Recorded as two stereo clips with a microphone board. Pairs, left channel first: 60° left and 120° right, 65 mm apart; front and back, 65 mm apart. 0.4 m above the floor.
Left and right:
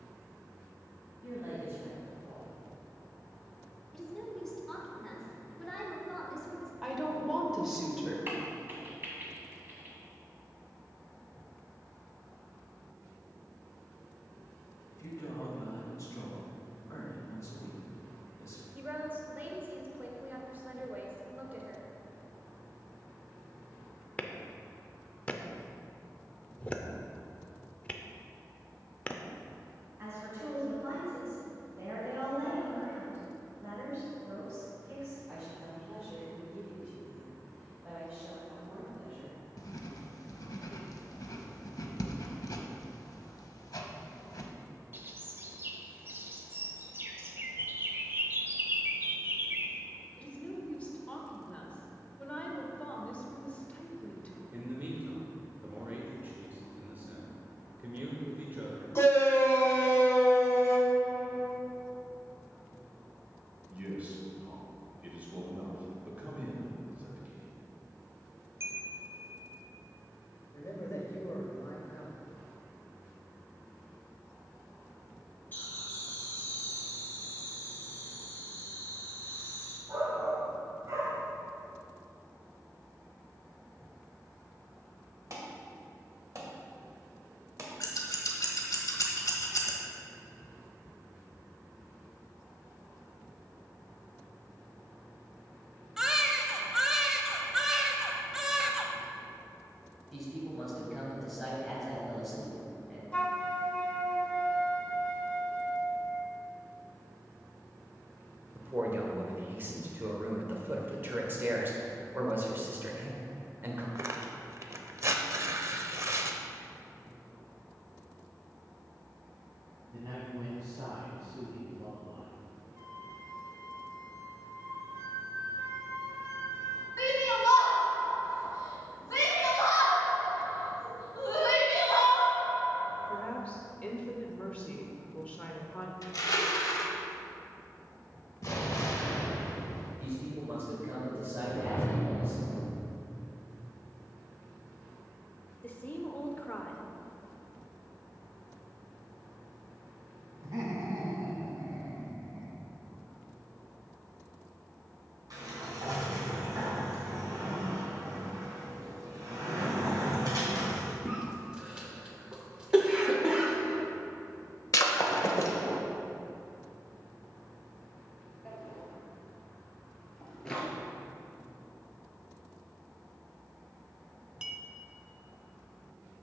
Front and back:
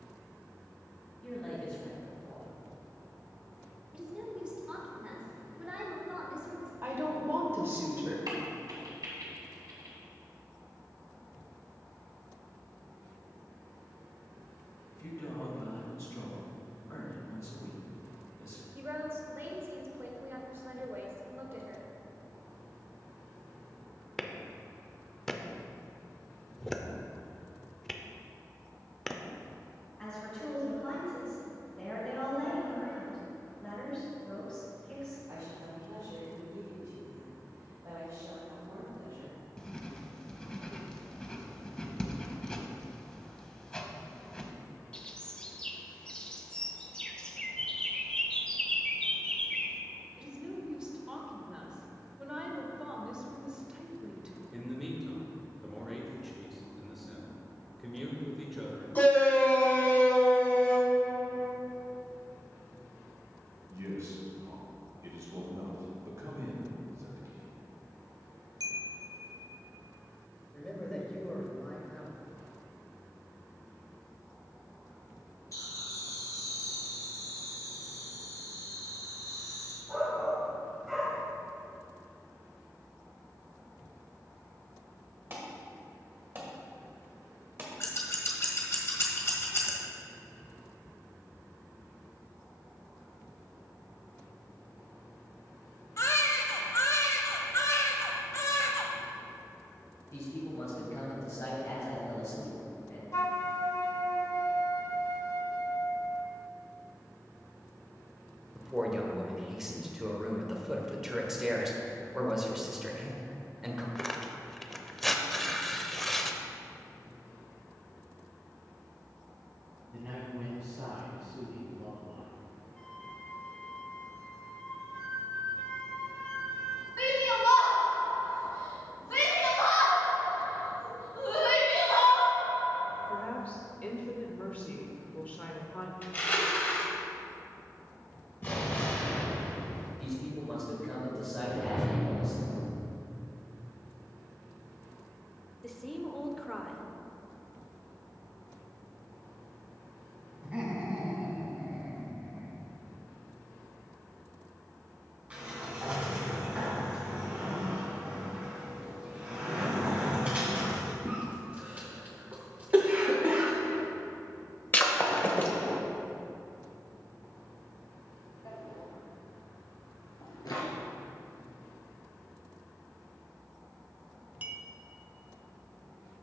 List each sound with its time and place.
1.2 s a man speaking: 70° right, 3 m
3.9 s a woman speaking: 135° left, 1.4 m
6.8 s a woman speaking: 160° left, 1.6 m
8.3 s a crack: 175° right, 1.5 m
14.9 s a man speaking: 30° left, 1.8 m
18.8 s a woman speaking: 160° right, 1.0 m
24.2 s a clap: 70° left, 0.6 m
30.0 s a woman speaking: 75° right, 3 m
35.3 s a woman speaking: 175° left, 2.5 m
39.6 s writing: 75° left, 0.8 m
44.9 s a bird: 75° right, 0.6 m
50.2 s a woman speaking: 115° left, 1.2 m
54.5 s a man speaking: 90° right, 1.0 m
59.0 s a shout: 45° left, 1.5 m
63.7 s a man speaking: straight behind, 1.7 m
68.6 s a chime: 170° right, 0.9 m
70.5 s a man speaking: 75° left, 1.7 m
75.5 s laughter: 5° left, 1.9 m
79.9 s a shout: 90° right, 2.0 m
85.3 s an alarm: 135° right, 1.6 m
87.8 s scissors: 40° left, 1.3 m
90.4 s footsteps: 105° left, 0.6 m; by 92.0 s 45° left, 1.5 m
96.0 s a baby crying: 40° right, 0.8 m
100.1 s a man speaking: 30° right, 3 m
103.1 s a flute: 5° right, 0.6 m
108.5 s a man speaking: 100° right, 1.2 m
114.0 s tearing paper: 85° right, 0.6 m
119.9 s a man speaking: 115° right, 2.5 m
122.8 s a flute: 75° right, 1.7 m
127.0 s a shout: 20° left, 2 m
133.1 s a woman speaking: 25° left, 0.8 m
136.0 s crushing: 60° left, 1.0 m
138.4 s an explosion: 50° left, 1.5 m
140.0 s a man speaking: 85° right, 1.8 m
141.4 s a whoosh: 90° left, 1.0 m
145.6 s a woman speaking: 85° left, 0.8 m
150.4 s laughter: 110° right, 2.5 m
155.3 s a sliding door: 110° right, 2.5 m
161.1 s a cough: 175° right, 0.9 m
164.7 s breaking glass: 55° left, 1.0 m
168.4 s a drawer: 15° right, 1.9 m
174.4 s a clink: 175° right, 0.6 m